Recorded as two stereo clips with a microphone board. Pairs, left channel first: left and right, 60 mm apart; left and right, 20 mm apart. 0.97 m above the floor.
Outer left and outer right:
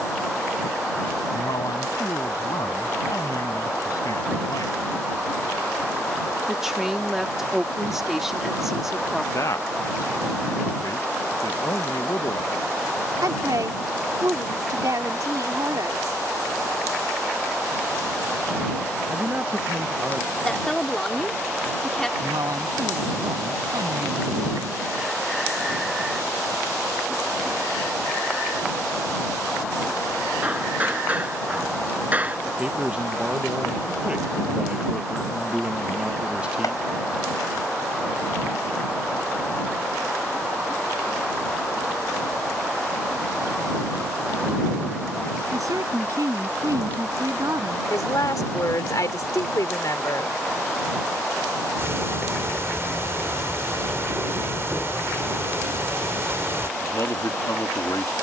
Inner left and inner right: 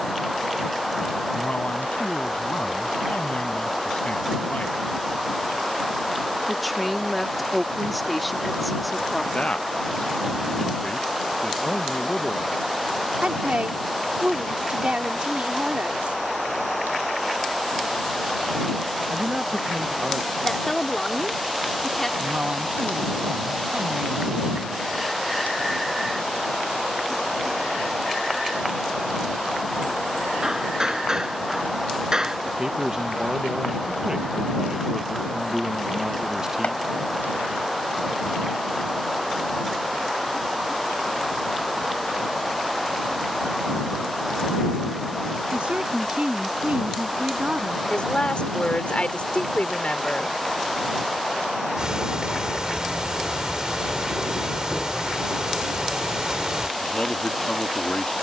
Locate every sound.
1.3 s a man speaking: 85° left
6.5 s a woman speaking: 5° right (ahead or behind)
9.3 s a man speaking: 60° left (ahead or behind)
13.2 s a woman speaking: 70° right (ahead or behind)
19.1 s a man speaking: 35° right (ahead or behind)
20.4 s a woman speaking: 10° left (ahead or behind)
22.2 s a man speaking: 85° right
30.4 s hammering: 25° right (ahead or behind)
32.5 s a man speaking: 20° right (ahead or behind)
36.6 s chopping: 70° left (ahead or behind)
45.5 s a woman speaking: 65° right (ahead or behind)
47.9 s a woman speaking: 65° left (ahead or behind)
51.8 s ticking: 40° right (ahead or behind)
56.8 s a man speaking: 60° left (ahead or behind)